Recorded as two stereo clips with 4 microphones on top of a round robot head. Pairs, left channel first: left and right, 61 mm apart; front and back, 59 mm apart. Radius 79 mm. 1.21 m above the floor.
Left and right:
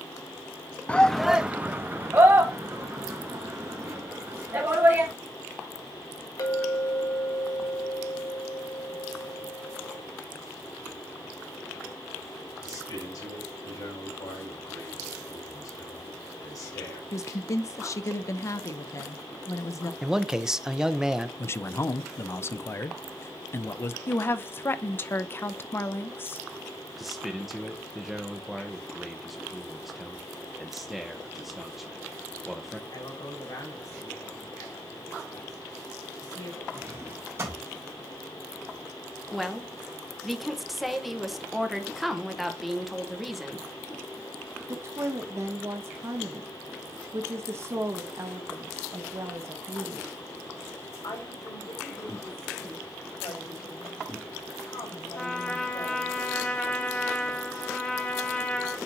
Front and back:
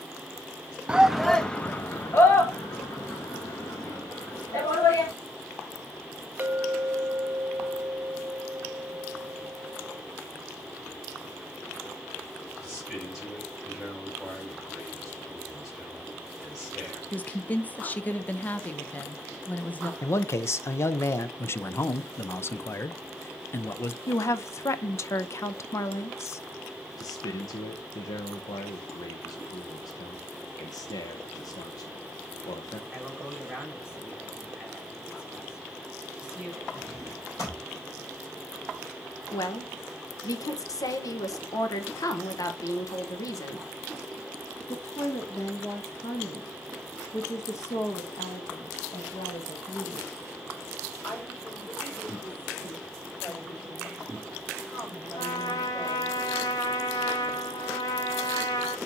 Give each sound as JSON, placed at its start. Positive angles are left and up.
{"t": 0.9, "sound": "a shout", "azimuth_deg": 130, "distance_m": 0.6}
{"t": 6.4, "sound": "a clink", "azimuth_deg": 120, "distance_m": 1.4}
{"t": 12.6, "sound": "a man speaking", "azimuth_deg": 95, "distance_m": 5.5}
{"t": 17.1, "sound": "a woman speaking", "azimuth_deg": 60, "distance_m": 1.0}
{"t": 20.0, "sound": "a man speaking", "azimuth_deg": -10, "distance_m": 0.8}
{"t": 21.4, "sound": "a man speaking", "azimuth_deg": 45, "distance_m": 0.6}
{"t": 24.1, "sound": "a woman speaking", "azimuth_deg": 40, "distance_m": 0.8}
{"t": 27.0, "sound": "a man speaking", "azimuth_deg": 0, "distance_m": 0.8}
{"t": 32.9, "sound": "a man speaking", "azimuth_deg": 100, "distance_m": 5.5}
{"t": 36.7, "sound": "a drawer", "azimuth_deg": -40, "distance_m": 3.5}
{"t": 39.3, "sound": "a woman speaking", "azimuth_deg": 0, "distance_m": 1.4}
{"t": 44.7, "sound": "a woman speaking", "azimuth_deg": -45, "distance_m": 1.4}
{"t": 51.0, "sound": "a woman speaking", "azimuth_deg": 70, "distance_m": 5.0}
{"t": 55.2, "sound": "a trumpet", "azimuth_deg": 20, "distance_m": 1.8}